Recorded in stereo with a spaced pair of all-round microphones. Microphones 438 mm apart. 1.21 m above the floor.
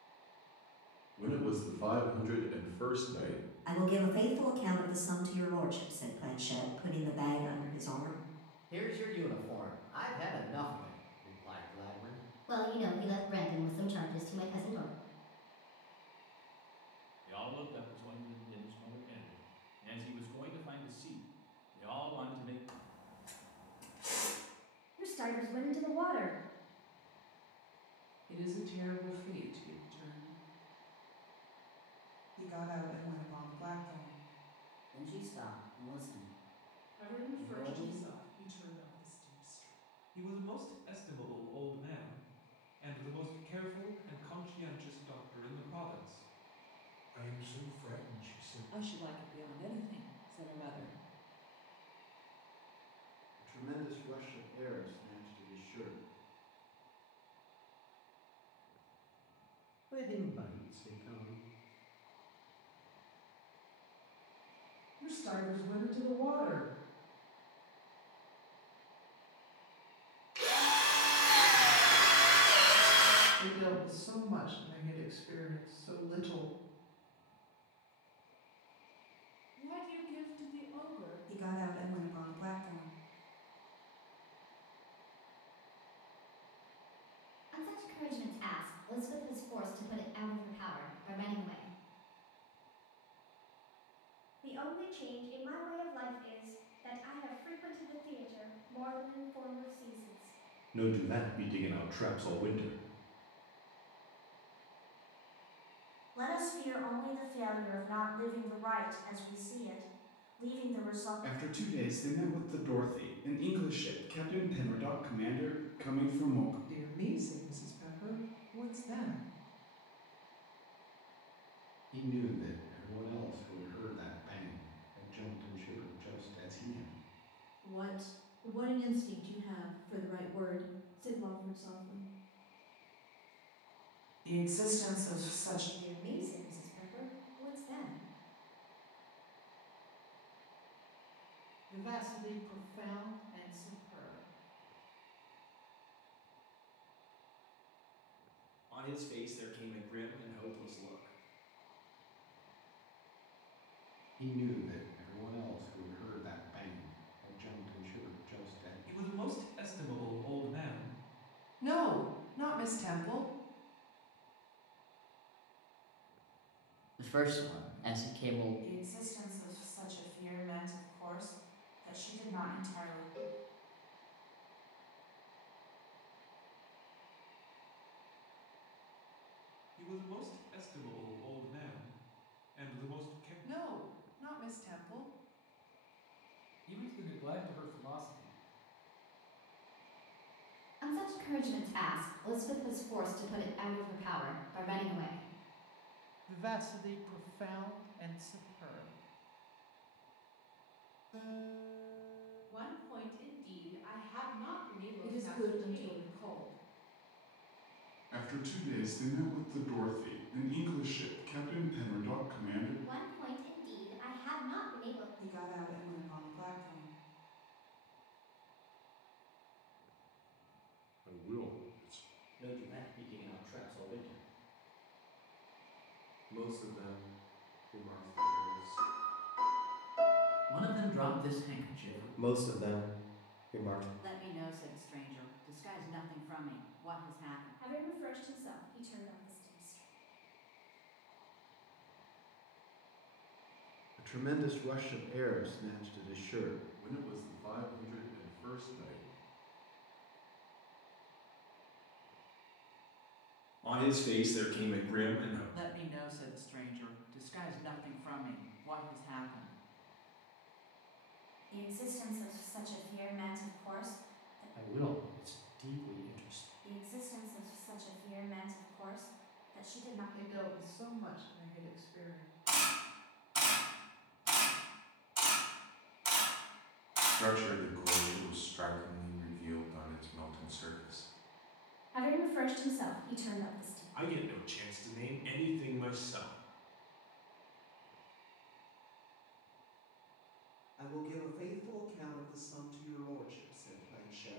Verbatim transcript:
When it was the five hundred and first night, I will give a faithful account of the sum to your lordship, said Planchet, putting the bag under his arm. Here's your uniform. I've had enough of it, replied Gladwin. Well, you know, he left Brandon with some charges to my cousin Dora. They all looked up as one of the dinner smaller candidate. As he was going to find a seat, they all wanted to make... Your stivers went into the water. It is a terrible fate to be returned. He got out and went upon the platform. Then she stopped and listened. Covered in fur, he turned up the steep street. He was a most estimable old man, and the most careful and conscientious doctor in the province. I am so frightened, she said. I should like it beyond anything, said her mother. A tremendous rush of air snatched at his shirt. Let him bite, said Connie. Your stivers went into the water. They dealt with so much and I had experienced so little. Why do you give to the ogre? He got out and went upon the platform. On such encouragement to ask, Elizabeth was forced to put it out of her power by running away. The only change in my way of life is that I have frequented the theater more than in former seasons. No do that be digging out traps all winter. Let us fear only the failure of not living the right as we see it, leaving the result. After two days, they met with the Dorothy, an English ship, Captain Penrodock, commander, coming from Mocha. Dear me, said Missus Pepper, what's that? He knew that everyone else who had heard that bang had jumped and shivered just as he had. What, what an instinct you have for the right word, said Lawford softly. The existence of such... Dear me, said Missus Pepper, what's that? Vivacity profound and superb. On his face there came a grim and hopeless look. He knew that everyone else who had heard that bang had jumped and shivered just as... He was a most estimable old man. No, not Miss Temple. The first one, as it came over. The existence of such a fear meant, of course, that she did not entirely... He was a most estimable old man, and the most... No, not Miss Temple. He was the neglect of her philosophy. On such encouragement to ask, Elizabeth was forced to put it out of her power by running away. Vivacity profound and superb. One point indeed I have not been able to... It is good until recalled. After two days, they met with the Dorothy, an English ship, Captain Penrodock, commander. One point indeed I have not been able... He got out and went upon the platform. I will. It's... No, do that be digging out traps all winter. Most of them remarked that one of them dropped this handkerchief. Most of them remarked. Let me know, said the stranger. Disguise nothing from me. What has happened? Having refreshed himself, he turned up the steep street. A tremendous rush of air snatched at his shirt. When it was the five hundred and first night. On his face there came a grim and hope. Let me know, said the stranger. Disguise nothing from me. What has happened? The existence of such a fear meant, of course... I will. It's deeply interesting. The existence of such a fear meant, of course, that she did not... They dealt with so much I had experienced. Structure of the glacier was strikingly revealed on its melting surface. Having refreshed himself, he turned up the steep. I get no chance to name anything myself. I will give a faithful account of the sum to your lordship, said Planchet,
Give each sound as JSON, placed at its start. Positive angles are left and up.
{"t": 1.2, "sound": "a man speaking", "side_deg": -15, "distance_m": 1.8}
{"t": 3.6, "sound": "a woman speaking", "side_deg": -60, "distance_m": 1.0}
{"t": 8.7, "sound": "a man speaking", "side_deg": 0, "distance_m": 0.7}
{"t": 12.5, "sound": "a woman speaking", "side_deg": 35, "distance_m": 0.8}
{"t": 17.3, "sound": "a man speaking", "side_deg": -50, "distance_m": 0.7}
{"t": 22.7, "sound": "a squeak", "side_deg": 55, "distance_m": 0.6}
{"t": 25.0, "sound": "a woman speaking", "side_deg": -50, "distance_m": 1.2}
{"t": 28.3, "sound": "a woman speaking", "side_deg": -60, "distance_m": 1.5}
{"t": 32.4, "sound": "a woman speaking", "side_deg": -75, "distance_m": 0.9}
{"t": 34.9, "sound": "a man speaking", "side_deg": -15, "distance_m": 1.7}
{"t": 37.0, "sound": "a woman speaking", "side_deg": -25, "distance_m": 1.7}
{"t": 40.1, "sound": "a man speaking", "side_deg": -35, "distance_m": 0.9}
{"t": 47.1, "sound": "a man speaking", "side_deg": -25, "distance_m": 1.8}
{"t": 48.7, "sound": "a woman speaking", "side_deg": -20, "distance_m": 0.5}
{"t": 53.4, "sound": "a man speaking", "side_deg": -35, "distance_m": 1.2}
{"t": 59.9, "sound": "a man speaking", "side_deg": 5, "distance_m": 0.8}
{"t": 65.0, "sound": "a woman speaking", "side_deg": -75, "distance_m": 1.2}
{"t": 70.3, "sound": "a drill", "side_deg": -35, "distance_m": 0.7}
{"t": 73.4, "sound": "a woman speaking", "side_deg": -60, "distance_m": 1.5}
{"t": 79.6, "sound": "a woman speaking", "side_deg": 15, "distance_m": 1.0}
{"t": 81.3, "sound": "a woman speaking", "side_deg": -35, "distance_m": 0.9}
{"t": 87.5, "sound": "a woman speaking", "side_deg": -30, "distance_m": 1.9}
{"t": 94.4, "sound": "a woman speaking", "side_deg": -75, "distance_m": 0.8}
{"t": 100.7, "sound": "a man speaking", "side_deg": -55, "distance_m": 0.6}
{"t": 106.2, "sound": "a woman speaking", "side_deg": -50, "distance_m": 1.5}
{"t": 111.2, "sound": "a man speaking", "side_deg": 0, "distance_m": 1.9}
{"t": 116.7, "sound": "a woman speaking", "side_deg": -50, "distance_m": 0.8}
{"t": 121.9, "sound": "a man speaking", "side_deg": -60, "distance_m": 1.3}
{"t": 127.6, "sound": "a woman speaking", "side_deg": -40, "distance_m": 1.8}
{"t": 134.2, "sound": "a woman speaking", "side_deg": -50, "distance_m": 1.8}
{"t": 135.8, "sound": "a woman speaking", "side_deg": -45, "distance_m": 0.9}
{"t": 141.7, "sound": "a man speaking", "side_deg": -15, "distance_m": 1.7}
{"t": 148.7, "sound": "a man speaking", "side_deg": -50, "distance_m": 1.2}
{"t": 154.2, "sound": "a man speaking", "side_deg": -70, "distance_m": 1.0}
{"t": 158.9, "sound": "a man speaking", "side_deg": -80, "distance_m": 1.2}
{"t": 161.6, "sound": "a woman speaking", "side_deg": 55, "distance_m": 0.7}
{"t": 167.0, "sound": "a man speaking", "side_deg": -45, "distance_m": 0.5}
{"t": 168.6, "sound": "a woman speaking", "side_deg": -50, "distance_m": 1.6}
{"t": 173.1, "sound": "a cowbell", "side_deg": -70, "distance_m": 1.4}
{"t": 179.8, "sound": "a man speaking", "side_deg": -70, "distance_m": 1.4}
{"t": 183.4, "sound": "a woman speaking", "side_deg": -80, "distance_m": 0.9}
{"t": 186.7, "sound": "a man speaking", "side_deg": 50, "distance_m": 0.7}
{"t": 190.8, "sound": "a woman speaking", "side_deg": -65, "distance_m": 1.5}
{"t": 196.3, "sound": "a man speaking", "side_deg": -75, "distance_m": 0.5}
{"t": 201.1, "sound": "a guitar", "side_deg": -50, "distance_m": 1.9}
{"t": 202.5, "sound": "a woman speaking", "side_deg": -40, "distance_m": 1.8}
{"t": 205.0, "sound": "a woman speaking", "side_deg": -5, "distance_m": 1.2}
{"t": 208.1, "sound": "a man speaking", "side_deg": -55, "distance_m": 1.7}
{"t": 212.8, "sound": "a woman speaking", "side_deg": -80, "distance_m": 1.0}
{"t": 215.2, "sound": "a woman speaking", "side_deg": -45, "distance_m": 1.6}
{"t": 221.1, "sound": "a man speaking", "side_deg": -40, "distance_m": 0.5}
{"t": 222.4, "sound": "a man speaking", "side_deg": -5, "distance_m": 1.2}
{"t": 226.3, "sound": "a man speaking", "side_deg": -35, "distance_m": 0.6}
{"t": 228.2, "sound": "a piano", "side_deg": -10, "distance_m": 0.6}
{"t": 230.5, "sound": "a man speaking", "side_deg": -55, "distance_m": 1.0}
{"t": 232.2, "sound": "a man speaking", "side_deg": 15, "distance_m": 0.5}
{"t": 234.0, "sound": "a woman speaking", "side_deg": -55, "distance_m": 1.9}
{"t": 237.6, "sound": "a woman speaking", "side_deg": -30, "distance_m": 1.8}
{"t": 244.0, "sound": "a man speaking", "side_deg": -30, "distance_m": 0.5}
{"t": 246.8, "sound": "a man speaking", "side_deg": -55, "distance_m": 1.7}
{"t": 253.6, "sound": "a man speaking", "side_deg": 10, "distance_m": 1.1}
{"t": 255.5, "sound": "a woman speaking", "side_deg": -50, "distance_m": 0.7}
{"t": 261.5, "sound": "a woman speaking", "side_deg": -85, "distance_m": 1.1}
{"t": 264.6, "sound": "a man speaking", "side_deg": -60, "distance_m": 0.8}
{"t": 266.6, "sound": "a woman speaking", "side_deg": -55, "distance_m": 1.9}
{"t": 270.1, "sound": "a woman speaking", "side_deg": -35, "distance_m": 1.6}
{"t": 272.5, "sound": "a camera shutter", "side_deg": -50, "distance_m": 0.6}
{"t": 277.0, "sound": "a man speaking", "side_deg": -5, "distance_m": 1.4}
{"t": 281.9, "sound": "a woman speaking", "side_deg": -40, "distance_m": 1.9}
{"t": 283.9, "sound": "a man speaking", "side_deg": -50, "distance_m": 0.8}
{"t": 290.8, "sound": "a woman speaking", "side_deg": -15, "distance_m": 1.7}